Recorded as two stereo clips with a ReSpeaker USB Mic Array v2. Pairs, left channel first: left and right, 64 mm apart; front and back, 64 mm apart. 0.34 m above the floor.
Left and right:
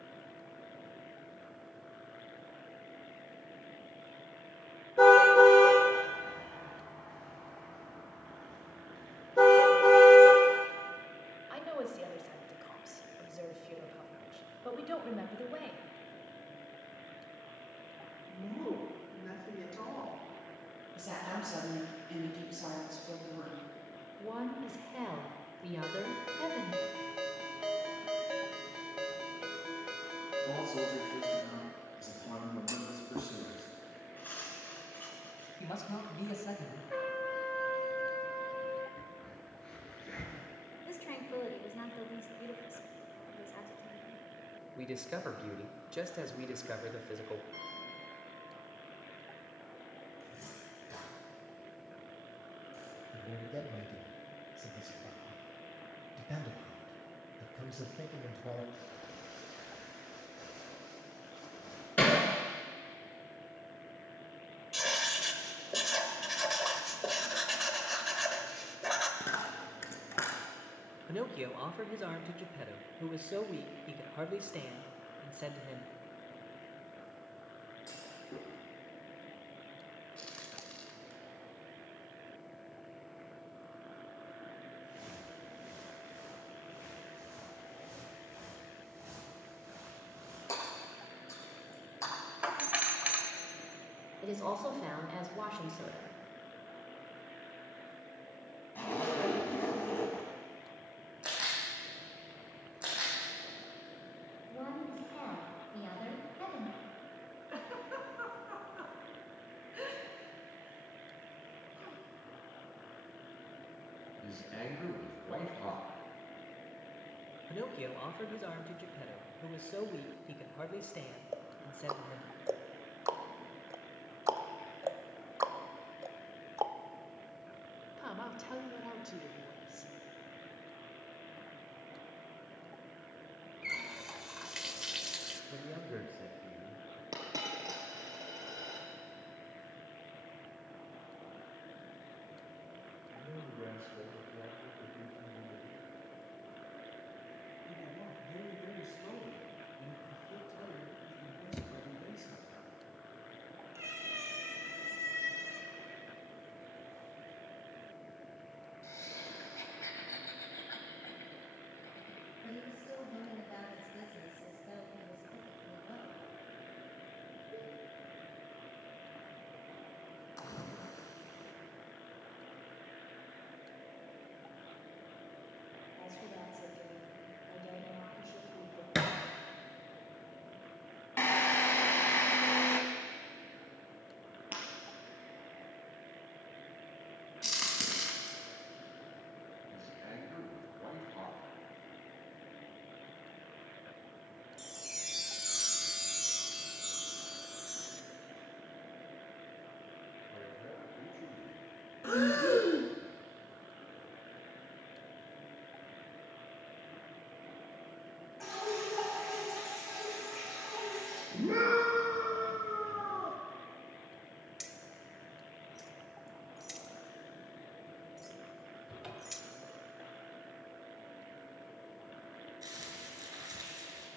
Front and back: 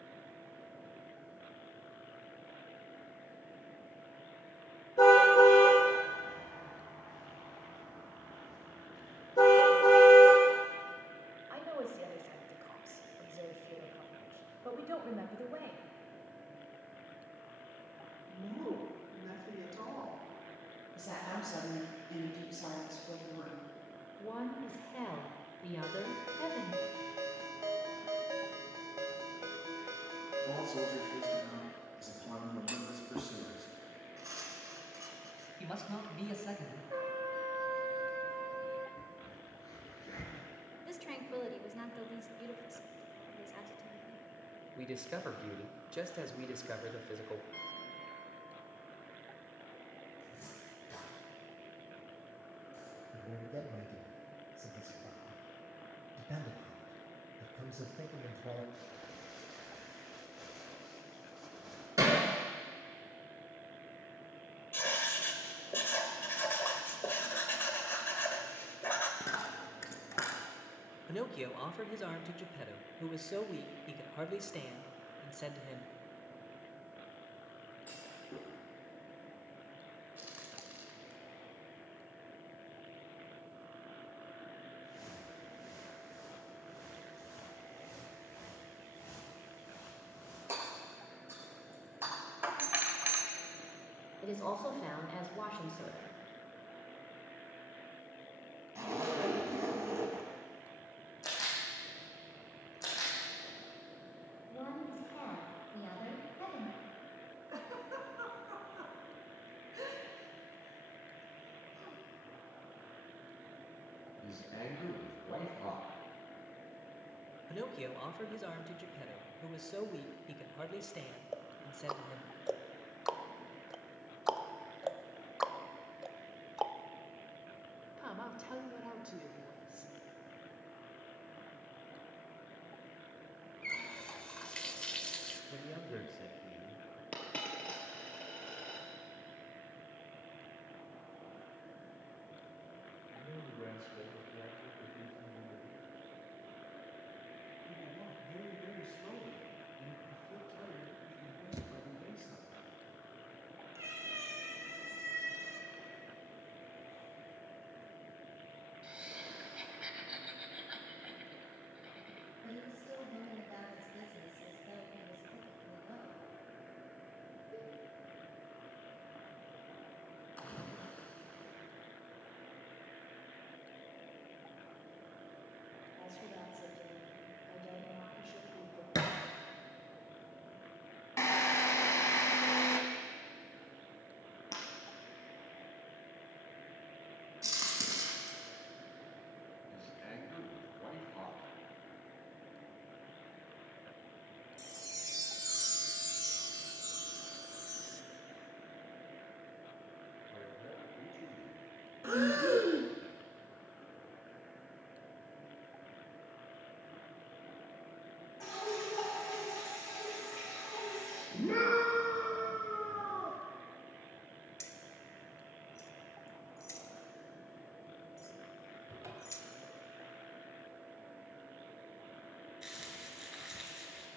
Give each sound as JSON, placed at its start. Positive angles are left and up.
{"t": 5.0, "sound": "a car horn", "azimuth_deg": 5, "distance_m": 5.0}
{"t": 11.5, "sound": "a woman speaking", "azimuth_deg": -175, "distance_m": 1.5}
{"t": 18.3, "sound": "a woman speaking", "azimuth_deg": 165, "distance_m": 4.5}
{"t": 20.9, "sound": "a woman speaking", "azimuth_deg": -15, "distance_m": 7.5}
{"t": 24.2, "sound": "a woman speaking", "azimuth_deg": -20, "distance_m": 1.3}
{"t": 25.8, "sound": "a ringtone", "azimuth_deg": -165, "distance_m": 1.0}
{"t": 30.4, "sound": "a man speaking", "azimuth_deg": 95, "distance_m": 5.5}
{"t": 32.7, "sound": "a clunk", "azimuth_deg": -115, "distance_m": 0.8}
{"t": 34.2, "sound": "cutlery clinking", "azimuth_deg": 150, "distance_m": 2.0}
{"t": 35.6, "sound": "a man speaking", "azimuth_deg": 75, "distance_m": 1.8}
{"t": 36.9, "sound": "a trumpet", "azimuth_deg": 180, "distance_m": 2.0}
{"t": 39.0, "sound": "a crack", "azimuth_deg": 10, "distance_m": 3.0}
{"t": 40.8, "sound": "a woman speaking", "azimuth_deg": 95, "distance_m": 1.2}
{"t": 44.8, "sound": "a man speaking", "azimuth_deg": -140, "distance_m": 0.9}
{"t": 47.5, "sound": "a piano", "azimuth_deg": -60, "distance_m": 2.5}
{"t": 50.2, "sound": "a cupboard door", "azimuth_deg": -50, "distance_m": 7.0}
{"t": 53.1, "sound": "a man speaking", "azimuth_deg": -175, "distance_m": 1.4}
{"t": 58.7, "sound": "crumpling", "azimuth_deg": 95, "distance_m": 5.5}
{"t": 62.0, "sound": "hammering", "azimuth_deg": 155, "distance_m": 4.5}
{"t": 64.7, "sound": "writing", "azimuth_deg": -10, "distance_m": 1.2}
{"t": 69.2, "sound": "a dropped coin", "azimuth_deg": 40, "distance_m": 1.3}
{"t": 71.1, "sound": "a man speaking", "azimuth_deg": -70, "distance_m": 0.9}
{"t": 77.9, "sound": "a clunk", "azimuth_deg": 65, "distance_m": 4.0}
{"t": 80.2, "sound": "a crack", "azimuth_deg": 145, "distance_m": 1.1}
{"t": 84.8, "sound": "footsteps", "azimuth_deg": -15, "distance_m": 6.5}
{"t": 90.5, "sound": "hammering", "azimuth_deg": 130, "distance_m": 3.5}
{"t": 92.4, "sound": "a doorbell", "azimuth_deg": -145, "distance_m": 1.5}
{"t": 94.2, "sound": "a woman speaking", "azimuth_deg": -35, "distance_m": 1.3}
{"t": 98.8, "sound": "a zipper", "azimuth_deg": 145, "distance_m": 2.0}
{"t": 101.2, "sound": "a camera shutter", "azimuth_deg": -20, "distance_m": 5.0}
{"t": 104.5, "sound": "a woman speaking", "azimuth_deg": 30, "distance_m": 2.0}
{"t": 107.5, "sound": "a giggle", "azimuth_deg": -160, "distance_m": 2.5}
{"t": 114.2, "sound": "a man speaking", "azimuth_deg": 10, "distance_m": 3.5}
{"t": 117.5, "sound": "a man speaking", "azimuth_deg": 75, "distance_m": 1.1}
{"t": 121.3, "sound": "ticking", "azimuth_deg": -100, "distance_m": 0.5}
{"t": 128.0, "sound": "a woman speaking", "azimuth_deg": -150, "distance_m": 1.0}
{"t": 133.6, "sound": "a running tap", "azimuth_deg": -30, "distance_m": 0.7}
{"t": 135.5, "sound": "a man speaking", "azimuth_deg": -110, "distance_m": 1.2}
{"t": 137.1, "sound": "a dropped coin", "azimuth_deg": -70, "distance_m": 2.0}
{"t": 143.1, "sound": "a man speaking", "azimuth_deg": -40, "distance_m": 6.0}
{"t": 147.7, "sound": "a man speaking", "azimuth_deg": 75, "distance_m": 4.0}
{"t": 151.5, "sound": "a thud", "azimuth_deg": 170, "distance_m": 0.6}
{"t": 153.8, "sound": "a cat meowing", "azimuth_deg": -135, "distance_m": 1.7}
{"t": 158.8, "sound": "laughter", "azimuth_deg": 110, "distance_m": 1.7}
{"t": 162.4, "sound": "a woman speaking", "azimuth_deg": 150, "distance_m": 2.5}
{"t": 167.5, "sound": "a cowbell", "azimuth_deg": -35, "distance_m": 5.0}
{"t": 170.4, "sound": "a splash", "azimuth_deg": 70, "distance_m": 1.1}
{"t": 176.0, "sound": "a woman speaking", "azimuth_deg": 100, "distance_m": 5.0}
{"t": 178.9, "sound": "a thud", "azimuth_deg": 0, "distance_m": 2.0}
{"t": 181.2, "sound": "a drill", "azimuth_deg": 40, "distance_m": 1.3}
{"t": 184.5, "sound": "breaking glass", "azimuth_deg": -25, "distance_m": 3.0}
{"t": 187.4, "sound": "a crack", "azimuth_deg": 180, "distance_m": 3.0}
{"t": 189.7, "sound": "a man speaking", "azimuth_deg": -70, "distance_m": 3.0}
{"t": 194.6, "sound": "a chime", "azimuth_deg": -175, "distance_m": 0.6}
{"t": 200.3, "sound": "a man speaking", "azimuth_deg": 40, "distance_m": 4.5}
{"t": 202.0, "sound": "breathing", "azimuth_deg": 135, "distance_m": 0.9}
{"t": 208.4, "sound": "dripping", "azimuth_deg": 0, "distance_m": 7.5}
{"t": 211.3, "sound": "a scream", "azimuth_deg": -55, "distance_m": 5.0}
{"t": 214.6, "sound": "keys jangling", "azimuth_deg": -5, "distance_m": 0.8}
{"t": 218.9, "sound": "a cupboard door", "azimuth_deg": -170, "distance_m": 1.8}
{"t": 222.6, "sound": "crumpling", "azimuth_deg": -95, "distance_m": 3.0}